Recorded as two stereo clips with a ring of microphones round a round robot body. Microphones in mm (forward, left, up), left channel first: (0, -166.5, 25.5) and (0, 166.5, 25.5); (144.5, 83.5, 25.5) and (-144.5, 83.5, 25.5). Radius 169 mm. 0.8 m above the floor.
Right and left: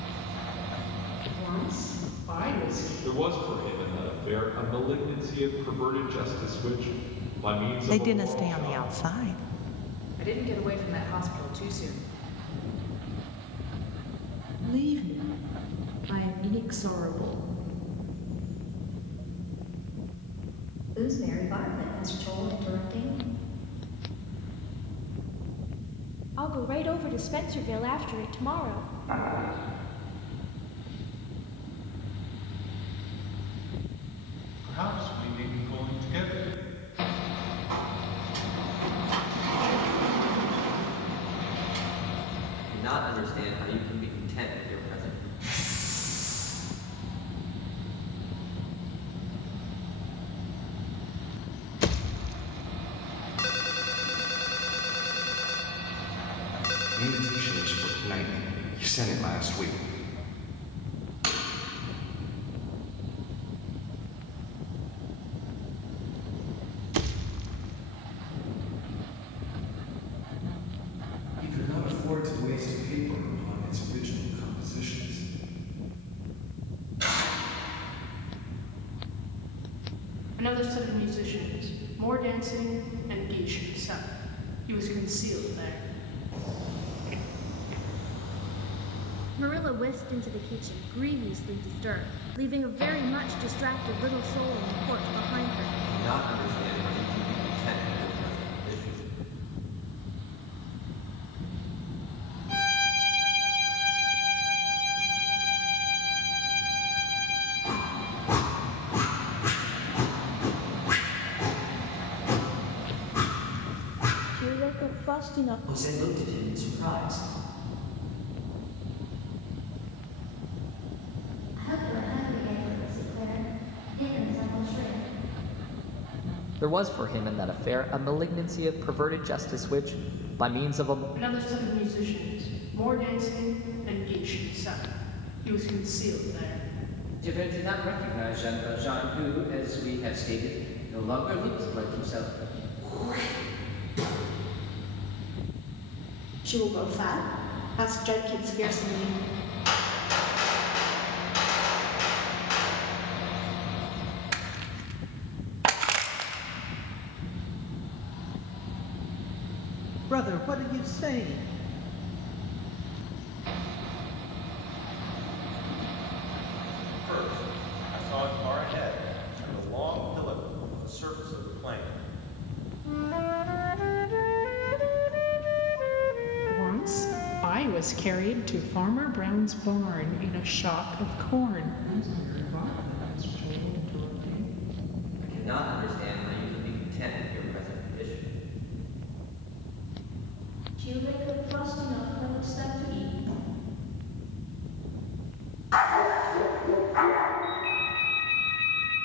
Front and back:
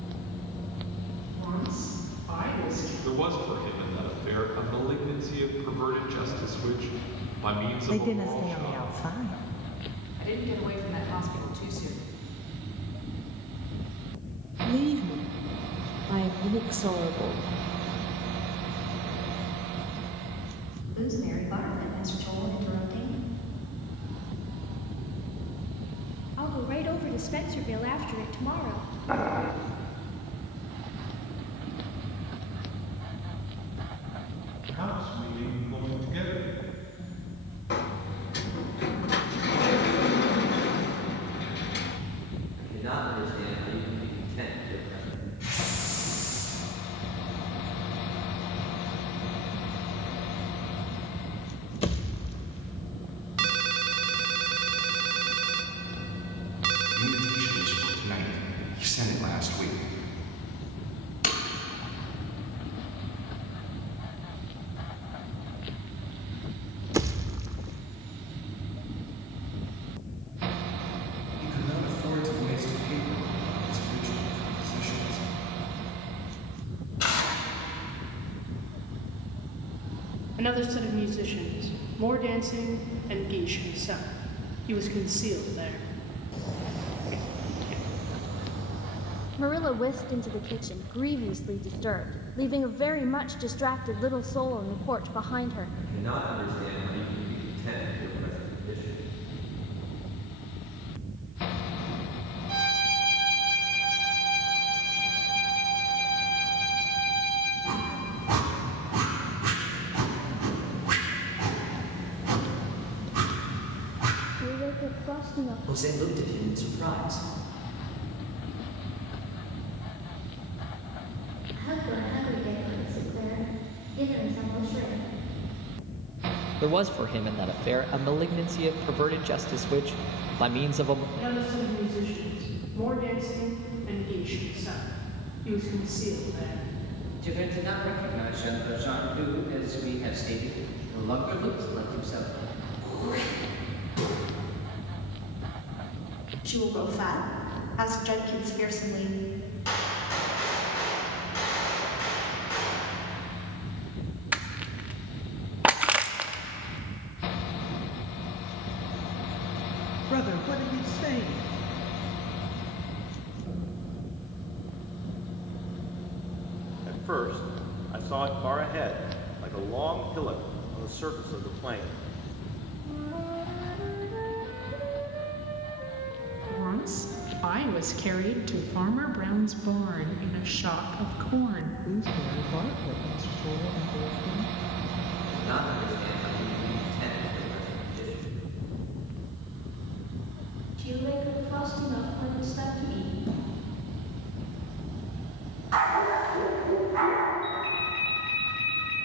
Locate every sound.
1.3 s a woman speaking: 160° right, 3 m; by 2.9 s 170° right, 4 m
3.0 s a man speaking: 165° left, 3 m
7.9 s a woman speaking: 80° right, 0.7 m
10.2 s a woman speaking: 30° right, 2.5 m
14.7 s a woman speaking: 115° left, 1.0 m
20.9 s a woman speaking: 10° right, 4 m
26.4 s a woman speaking: 25° right, 1.0 m
29.1 s boiling: 90° left, 1.4 m
34.6 s a man speaking: 110° right, 4.5 m
37.7 s a sliding door: 55° left, 0.7 m
42.6 s a man speaking: 115° right, 2.5 m
45.4 s a hiss: 30° left, 7 m
51.8 s a pop: 55° right, 0.5 m
53.4 s a ringtone: 170° right, 0.8 m
57.0 s a man speaking: 175° right, 2.5 m
61.2 s breaking glass: 65° left, 2.5 m
66.9 s a pop: 100° left, 0.6 m
71.4 s a man speaking: 125° left, 4.5 m
77.0 s tearing paper: 30° left, 2.5 m
80.4 s a woman speaking: 115° left, 1.7 m
86.3 s footsteps: 15° left, 0.8 m; by 89.3 s 140° left, 1.8 m
89.4 s a woman speaking: 65° left, 0.5 m
95.8 s a man speaking: 120° right, 3.5 m
102.5 s a violin: 160° left, 6 m
107.7 s a whoosh: 175° right, 2 m
114.3 s a woman speaking: 95° right, 0.6 m
115.7 s a man speaking: 135° left, 3 m
121.6 s a woman speaking: 135° left, 2.5 m
126.6 s a man speaking: 155° left, 0.6 m
131.2 s a woman speaking: 90° right, 2.5 m
137.2 s a man speaking: 170° left, 6 m
142.8 s throat clearing: 30° left, 5 m
146.4 s a woman speaking: 15° right, 2.5 m
149.7 s a gunshot: 80° right, 3.5 m
154.3 s crushing: 95° left, 0.8 m
160.1 s a man speaking: 15° right, 0.8 m
166.9 s a man speaking: 95° left, 1.9 m
172.8 s a flute: 100° right, 0.5 m
176.5 s a woman speaking: 150° right, 1.0 m
181.8 s a woman speaking: 75° left, 1.2 m
185.2 s a man speaking: 155° left, 5.5 m
190.8 s a woman speaking: 145° left, 5.5 m
193.3 s a thud: 75° left, 4.5 m
195.7 s a dog barking: 145° right, 2.5 m
197.4 s a ringtone: 125° left, 4 m